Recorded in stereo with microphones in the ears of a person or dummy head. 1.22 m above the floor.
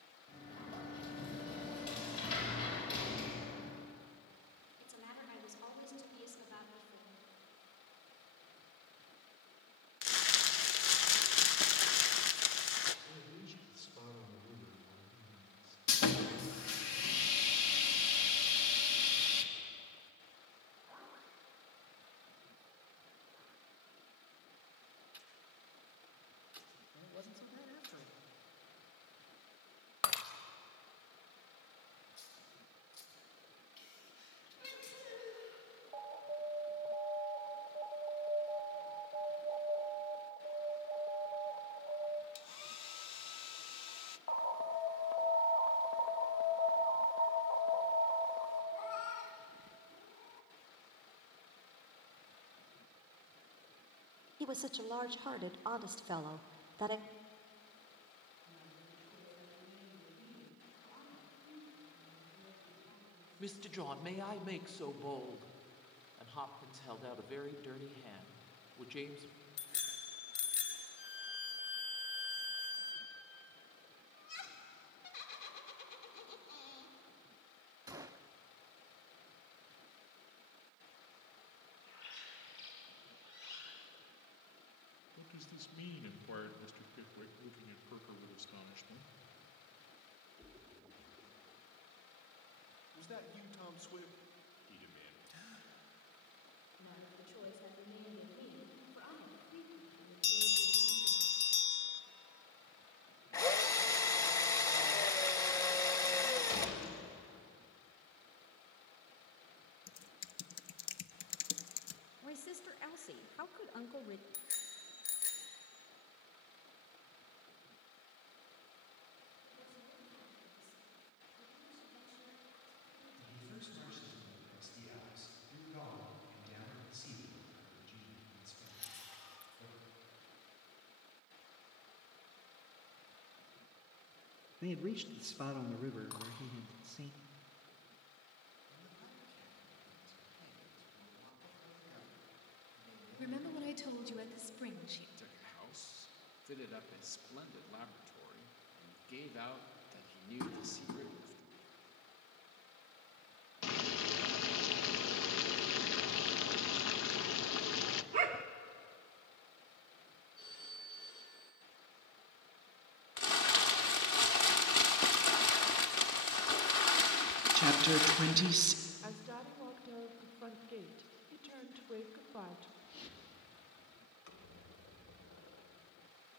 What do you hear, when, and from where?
0.3 s a sliding door: 30° left (ahead or behind), 4.5 m
4.8 s a woman speaking: 75° left (ahead or behind), 4.5 m
10.0 s crumpling: 65° left (ahead or behind), 0.9 m
13.1 s a man speaking: 20° left (ahead or behind), 5 m
15.9 s sawing: 80° left, 2 m
20.8 s a zipper: 5° right (ahead or behind), 6 m
25.1 s breathing: 10° right (ahead or behind), 2.5 m
26.9 s a man speaking: 90° left, 2 m
30.0 s breaking glass: 45° left (ahead or behind), 1.3 m
32.2 s a dropped coin: 50° left (ahead or behind), 6 m
33.8 s a sneeze: 50° left (ahead or behind), 9 m
35.9 s an alarm: 15° right (ahead or behind), 1.2 m
42.4 s a hair dryer: 25° left (ahead or behind), 0.8 m
44.3 s an alarm: 75° left (ahead or behind), 2 m
48.7 s a cat meowing: 45° left (ahead or behind), 1.8 m
54.4 s a woman speaking: 15° right (ahead or behind), 0.7 m
58.5 s a woman speaking: 25° left (ahead or behind), 7.5 m
63.4 s a woman speaking: 10° left (ahead or behind), 1.3 m
69.6 s a bicycle bell: 55° left (ahead or behind), 4 m
71.0 s a violin: 70° left (ahead or behind), 3 m
74.2 s laughter: 50° left (ahead or behind), 4.5 m
77.9 s a gunshot: 10° right (ahead or behind), 0.5 m
81.8 s a bird: 65° left (ahead or behind), 8 m
85.2 s a man speaking: 80° left, 2 m
90.4 s a splash: 5° right (ahead or behind), 1.0 m
92.9 s a man speaking: 45° left (ahead or behind), 2 m
95.3 s a gasp: 75° left (ahead or behind), 4.5 m
96.8 s a woman speaking: 75° left (ahead or behind), 3.5 m
100.2 s a bell: 55° left (ahead or behind), 1.5 m
103.3 s a drill: 20° left (ahead or behind), 0.6 m
106.5 s a door slam: 65° left (ahead or behind), 8 m
109.9 s typing on a keyboard: 25° left (ahead or behind), 0.7 m
112.2 s a woman speaking: 35° left (ahead or behind), 0.8 m
114.3 s a bicycle bell: 60° left (ahead or behind), 3 m
119.4 s a woman speaking: 65° left (ahead or behind), 7 m
123.2 s a man speaking: 50° left (ahead or behind), 8.5 m
128.7 s a camera shutter: centre (ahead or behind), 9.5 m
134.6 s a man speaking: 5° right (ahead or behind), 0.9 m
136.1 s breaking glass: 85° left, 6.5 m
138.7 s a man speaking: 85° left, 5 m
143.2 s a woman speaking: 60° left (ahead or behind), 2 m
145.2 s a man speaking: 65° left (ahead or behind), 1.9 m
150.4 s tapping: 55° left (ahead or behind), 3 m
153.6 s boiling: 70° left (ahead or behind), 1.0 m
158.1 s a dog barking: 40° right (ahead or behind), 1.0 m
160.4 s a phone ringing: 25° left (ahead or behind), 10 m
163.2 s crumpling: 20° left (ahead or behind), 0.9 m
167.6 s a woman speaking: 25° right (ahead or behind), 1.5 m
169.0 s a woman speaking: 5° right (ahead or behind), 1.3 m
172.8 s a whoosh: 30° left (ahead or behind), 2.5 m
174.3 s a squeak: 70° left (ahead or behind), 2 m